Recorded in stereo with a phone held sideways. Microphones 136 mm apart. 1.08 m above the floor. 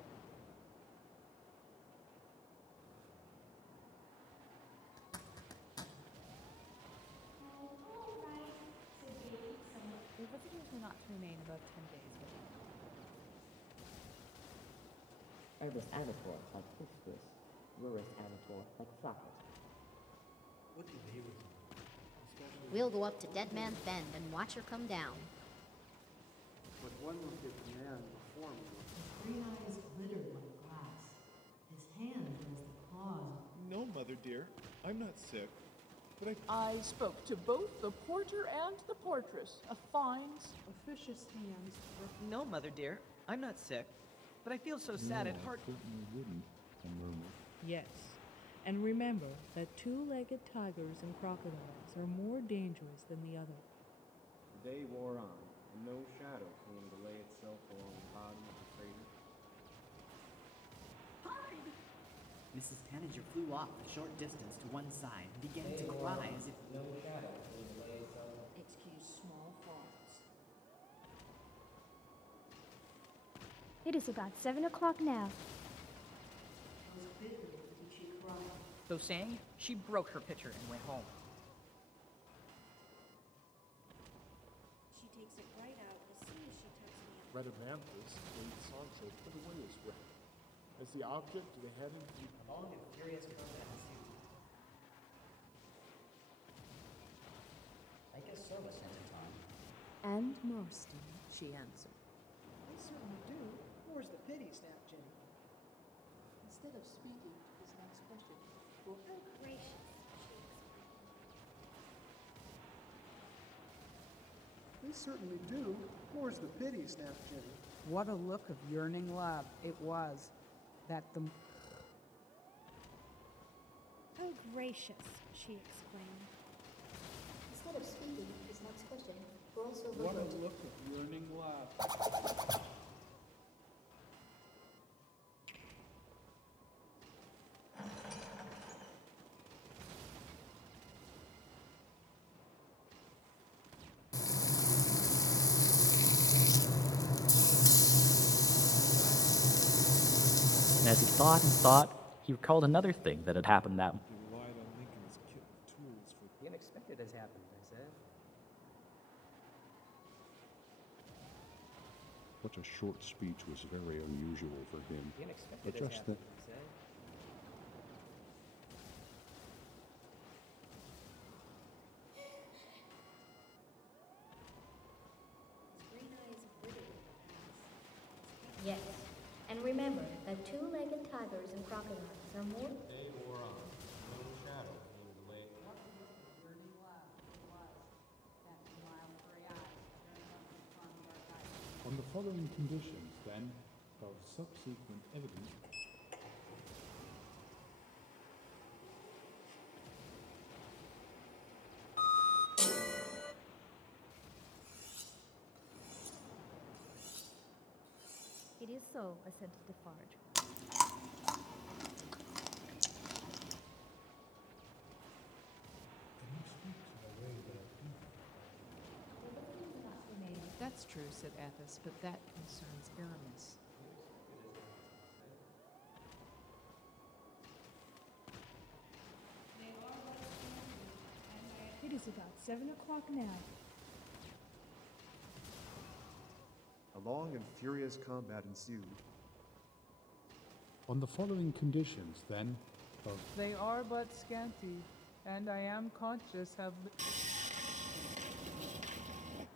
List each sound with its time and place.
5.0 s a zipper: 30° left (ahead or behind), 2.5 m
7.4 s a woman speaking: 10° right (ahead or behind), 8.5 m
10.2 s a woman speaking: 15° right (ahead or behind), 1.3 m
15.6 s a woman speaking: 55° left (ahead or behind), 1.4 m
20.8 s a man speaking: 80° left, 4 m
22.7 s a woman speaking: 5° left (ahead or behind), 1.1 m
26.8 s a man speaking: 15° left (ahead or behind), 3.5 m
28.9 s a woman speaking: 15° right (ahead or behind), 10 m
33.5 s a man speaking: 75° right (ahead or behind), 1.0 m
36.5 s a woman speaking: 30° right (ahead or behind), 0.9 m
40.7 s a woman speaking: 20° left (ahead or behind), 2 m
42.2 s a man speaking: 5° right (ahead or behind), 0.8 m
45.0 s a man speaking: 70° right (ahead or behind), 0.9 m
47.6 s a woman speaking: 70° left (ahead or behind), 0.5 m
54.5 s a man speaking: 15° right (ahead or behind), 1.3 m
61.2 s a man speaking: 15° right (ahead or behind), 2.0 m
65.5 s a man speaking: 50° left (ahead or behind), 5 m
68.5 s a woman speaking: 65° right (ahead or behind), 1.8 m
73.8 s a woman speaking: 10° left (ahead or behind), 0.7 m
76.8 s a woman speaking: 85° left, 9.5 m
78.9 s a man speaking: 10° right (ahead or behind), 0.7 m
84.9 s a woman speaking: 75° right (ahead or behind), 3 m
87.3 s a man speaking: 35° right (ahead or behind), 1.5 m
92.4 s a man speaking: 85° left, 5.5 m
98.1 s a man speaking: 75° left (ahead or behind), 6 m
100.0 s a woman speaking: 20° left (ahead or behind), 1.1 m
102.7 s a man speaking: 60° left (ahead or behind), 2.5 m
106.4 s a woman speaking: 25° right (ahead or behind), 3 m
109.1 s a woman speaking: 80° left, 3.5 m
114.8 s a man speaking: 25° right (ahead or behind), 2 m
117.8 s a woman speaking: 20° left (ahead or behind), 0.8 m
121.4 s breathing: 35° left (ahead or behind), 1.7 m
124.2 s a woman speaking: 65° right (ahead or behind), 0.6 m
127.5 s a woman speaking: 25° left (ahead or behind), 4.5 m
129.9 s a woman speaking: 65° right (ahead or behind), 2 m
131.8 s a zipper: 30° right (ahead or behind), 1.3 m
135.5 s a finger snap: 35° right (ahead or behind), 9 m
137.7 s a rattle: centre (ahead or behind), 5 m
144.1 s frying: 25° left (ahead or behind), 0.5 m
150.8 s a man speaking: 10° right (ahead or behind), 0.5 m
154.1 s a man speaking: 60° left (ahead or behind), 0.9 m
156.4 s a man speaking: 25° left (ahead or behind), 1.7 m
162.4 s a man speaking: 60° left (ahead or behind), 0.6 m
165.2 s a man speaking: 70° left (ahead or behind), 1.6 m
172.1 s a gasp: 40° right (ahead or behind), 6.5 m
175.7 s a woman speaking: 85° right, 5 m
178.6 s a woman speaking: centre (ahead or behind), 4.5 m
182.8 s a man speaking: 35° left (ahead or behind), 4.5 m
185.6 s a woman speaking: 25° left (ahead or behind), 7 m
191.8 s a man speaking: 50° right (ahead or behind), 1.3 m
195.6 s a sliding door: 70° left (ahead or behind), 2 m
202.6 s a chime: 5° left (ahead or behind), 0.9 m
204.6 s cutlery clinking: 15° right (ahead or behind), 8 m
208.6 s a woman speaking: 10° right (ahead or behind), 1.0 m
210.3 s chewing: centre (ahead or behind), 1.0 m
216.2 s a man speaking: 55° left (ahead or behind), 4 m
219.2 s a woman speaking: 85° left, 5.5 m
220.6 s a woman speaking: centre (ahead or behind), 1.4 m
223.8 s a man speaking: 45° left (ahead or behind), 9 m
229.6 s a woman speaking: 65° left (ahead or behind), 10 m
231.8 s a woman speaking: 75° left (ahead or behind), 1.4 m
236.9 s a man speaking: 25° right (ahead or behind), 1.3 m
240.9 s a man speaking: 40° left (ahead or behind), 0.5 m
243.3 s a woman speaking: 25° left (ahead or behind), 0.7 m
247.0 s sawing: 60° right (ahead or behind), 0.9 m